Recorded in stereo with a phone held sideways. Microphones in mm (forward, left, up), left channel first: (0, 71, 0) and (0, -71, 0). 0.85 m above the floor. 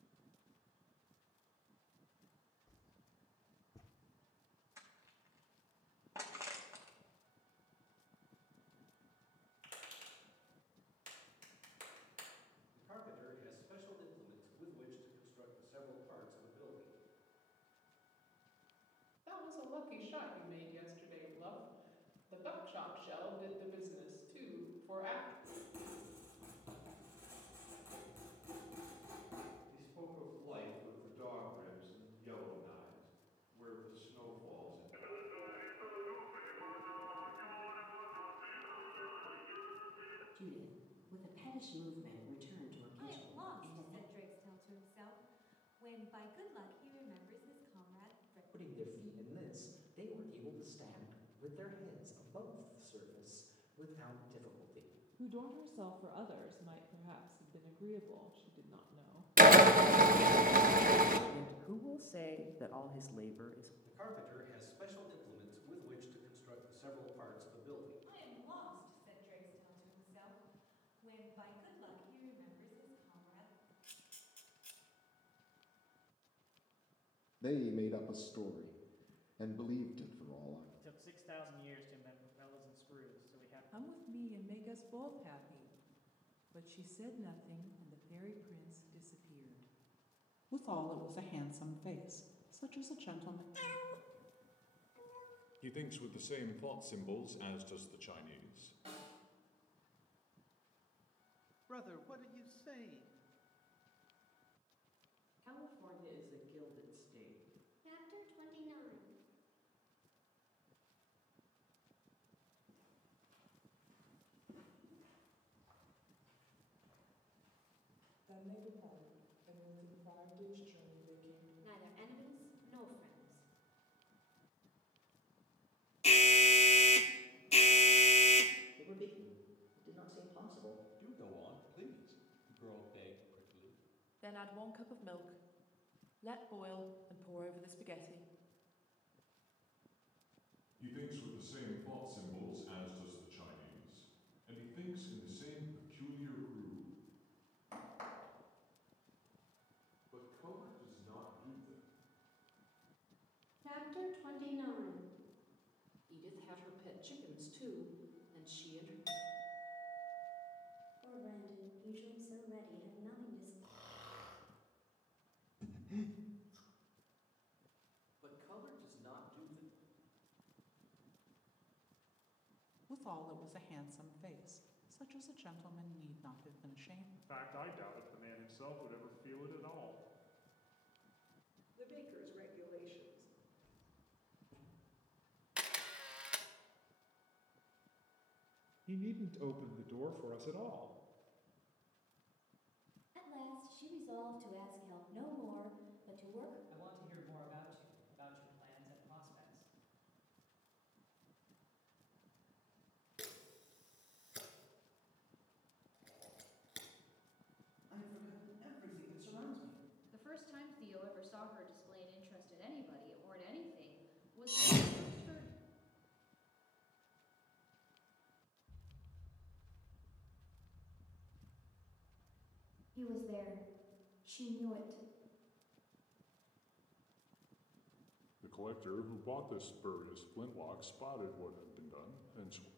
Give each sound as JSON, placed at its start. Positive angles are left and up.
{"t": 2.7, "sound": "a whoosh", "side_deg": 25, "distance_m": 0.5}
{"t": 4.8, "sound": "crushing", "side_deg": -20, "distance_m": 1.0}
{"t": 9.6, "sound": "tapping", "side_deg": -70, "distance_m": 2.5}
{"t": 12.7, "sound": "a man speaking", "side_deg": -65, "distance_m": 5.0}
{"t": 19.3, "sound": "a woman speaking", "side_deg": -55, "distance_m": 3.5}
{"t": 25.4, "sound": "writing", "side_deg": -20, "distance_m": 4.0}
{"t": 29.7, "sound": "a man speaking", "side_deg": -85, "distance_m": 4.5}
{"t": 34.9, "sound": "singing", "side_deg": -35, "distance_m": 2.5}
{"t": 40.4, "sound": "a woman speaking", "side_deg": -80, "distance_m": 4.5}
{"t": 43.0, "sound": "a woman speaking", "side_deg": -20, "distance_m": 2.0}
{"t": 48.5, "sound": "a man speaking", "side_deg": -60, "distance_m": 2.5}
{"t": 55.2, "sound": "a woman speaking", "side_deg": -40, "distance_m": 0.5}
{"t": 59.4, "sound": "a drill", "side_deg": -80, "distance_m": 0.7}
{"t": 61.3, "sound": "a woman speaking", "side_deg": 15, "distance_m": 0.6}
{"t": 63.8, "sound": "a man speaking", "side_deg": -20, "distance_m": 2.5}
{"t": 68.0, "sound": "a woman speaking", "side_deg": -65, "distance_m": 4.5}
{"t": 73.8, "sound": "a camera shutter", "side_deg": 10, "distance_m": 1.5}
{"t": 77.4, "sound": "a man speaking", "side_deg": 35, "distance_m": 0.5}
{"t": 80.8, "sound": "a man speaking", "side_deg": 20, "distance_m": 0.7}
{"t": 83.7, "sound": "a woman speaking", "side_deg": -20, "distance_m": 0.7}
{"t": 90.5, "sound": "a woman speaking", "side_deg": 45, "distance_m": 0.6}
{"t": 93.5, "sound": "a cat meowing", "side_deg": 60, "distance_m": 0.6}
{"t": 95.6, "sound": "a man speaking", "side_deg": 65, "distance_m": 0.6}
{"t": 98.8, "sound": "a snare drum", "side_deg": -45, "distance_m": 1.8}
{"t": 101.7, "sound": "a man speaking", "side_deg": 5, "distance_m": 0.6}
{"t": 105.4, "sound": "a woman speaking", "side_deg": -25, "distance_m": 4.0}
{"t": 107.8, "sound": "a woman speaking", "side_deg": -45, "distance_m": 2.0}
{"t": 112.7, "sound": "footsteps", "side_deg": -65, "distance_m": 2.5}
{"t": 118.3, "sound": "a woman speaking", "side_deg": -70, "distance_m": 3.0}
{"t": 121.6, "sound": "a woman speaking", "side_deg": -50, "distance_m": 2.0}
{"t": 126.0, "sound": "an alarm", "side_deg": 50, "distance_m": 0.5}
{"t": 128.8, "sound": "a man speaking", "side_deg": -45, "distance_m": 1.4}
{"t": 131.0, "sound": "a man speaking", "side_deg": 40, "distance_m": 1.6}
{"t": 134.2, "sound": "a woman speaking", "side_deg": 10, "distance_m": 0.8}
{"t": 140.8, "sound": "a man speaking", "side_deg": -35, "distance_m": 4.5}
{"t": 147.7, "sound": "a crack", "side_deg": -60, "distance_m": 4.5}
{"t": 150.1, "sound": "a man speaking", "side_deg": -45, "distance_m": 2.0}
{"t": 153.6, "sound": "a woman speaking", "side_deg": -40, "distance_m": 2.0}
{"t": 156.1, "sound": "a woman speaking", "side_deg": -35, "distance_m": 2.5}
{"t": 159.1, "sound": "a clink", "side_deg": 25, "distance_m": 1.2}
{"t": 161.0, "sound": "a woman speaking", "side_deg": -50, "distance_m": 3.0}
{"t": 163.6, "sound": "snoring", "side_deg": -25, "distance_m": 2.0}
{"t": 165.6, "sound": "breathing", "side_deg": -10, "distance_m": 1.1}
{"t": 168.2, "sound": "a man speaking", "side_deg": -50, "distance_m": 2.5}
{"t": 172.9, "sound": "a woman speaking", "side_deg": 0, "distance_m": 0.8}
{"t": 177.2, "sound": "a man speaking", "side_deg": 30, "distance_m": 0.9}
{"t": 181.8, "sound": "a woman speaking", "side_deg": -80, "distance_m": 2.0}
{"t": 183.6, "sound": "a whoosh", "side_deg": -65, "distance_m": 1.8}
{"t": 185.6, "sound": "a camera shutter", "side_deg": -5, "distance_m": 0.5}
{"t": 188.9, "sound": "a man speaking", "side_deg": -60, "distance_m": 0.5}
{"t": 193.2, "sound": "a woman speaking", "side_deg": -65, "distance_m": 2.0}
{"t": 196.7, "sound": "a man speaking", "side_deg": -50, "distance_m": 4.0}
{"t": 203.2, "sound": "a camera shutter", "side_deg": -10, "distance_m": 2.0}
{"t": 207.9, "sound": "a man speaking", "side_deg": -60, "distance_m": 5.0}
{"t": 210.1, "sound": "a woman speaking", "side_deg": -10, "distance_m": 2.0}
{"t": 214.5, "sound": "a thud", "side_deg": 15, "distance_m": 1.1}
{"t": 218.7, "sound": "an explosion", "side_deg": 40, "distance_m": 1.2}
{"t": 222.9, "sound": "a woman speaking", "side_deg": -25, "distance_m": 4.0}
{"t": 228.4, "sound": "a man speaking", "side_deg": 40, "distance_m": 0.6}